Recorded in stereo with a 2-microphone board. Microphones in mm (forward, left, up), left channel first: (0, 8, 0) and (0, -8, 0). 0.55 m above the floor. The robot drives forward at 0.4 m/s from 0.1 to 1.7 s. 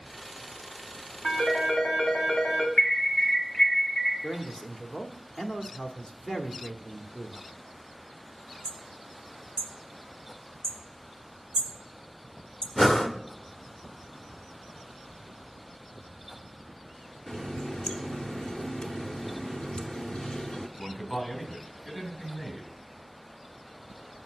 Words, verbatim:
During this interval, Emma's health has very greatly improved. One could buy anything, get anything made.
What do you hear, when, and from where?
1.2 s a phone ringing: 85° left, 2.5 m; by 2.7 s 80° left, 2.5 m
2.8 s an alarm: 40° left (ahead or behind), 5.5 m
4.2 s a man speaking: 50° left (ahead or behind), 1.1 m
8.7 s hammering: 70° left (ahead or behind), 0.8 m
12.8 s breathing: 35° left (ahead or behind), 0.7 m
17.3 s a running tap: 50° left (ahead or behind), 0.6 m
20.8 s a man speaking: 35° left (ahead or behind), 3.5 m